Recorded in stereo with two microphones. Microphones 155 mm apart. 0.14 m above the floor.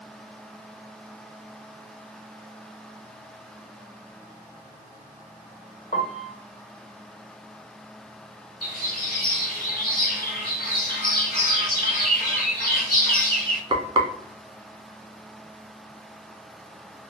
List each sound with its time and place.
5.9 s a piano: 45° left (ahead or behind), 0.8 m
8.6 s a bird: 70° left (ahead or behind), 0.8 m
13.7 s frying: 35° right (ahead or behind), 0.6 m